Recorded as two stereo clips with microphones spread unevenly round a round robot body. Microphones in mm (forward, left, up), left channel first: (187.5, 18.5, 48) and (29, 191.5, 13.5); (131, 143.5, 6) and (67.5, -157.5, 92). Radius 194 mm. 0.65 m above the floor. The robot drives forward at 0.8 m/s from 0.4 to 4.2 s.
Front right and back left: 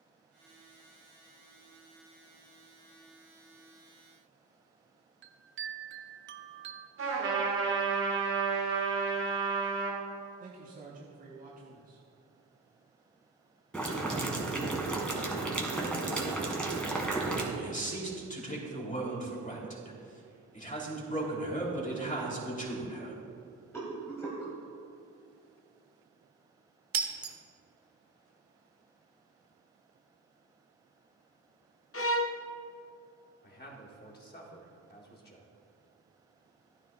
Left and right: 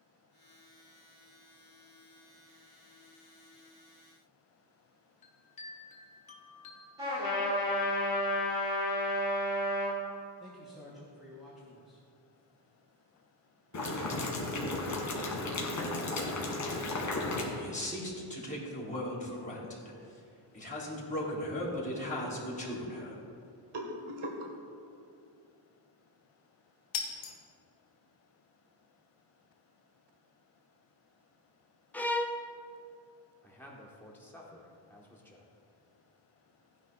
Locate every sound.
5.2 s a chime: 130° left, 0.6 m
7.0 s a trumpet: 170° left, 1.6 m
10.4 s a man speaking: 150° left, 1.0 m
13.7 s boiling: 40° left, 2 m
17.6 s a man speaking: 15° left, 3.5 m
23.7 s a rattle: 130° right, 1.0 m
26.9 s breaking glass: 95° left, 1.1 m
31.9 s a violin: 10° right, 0.8 m
33.4 s a man speaking: straight ahead, 2.5 m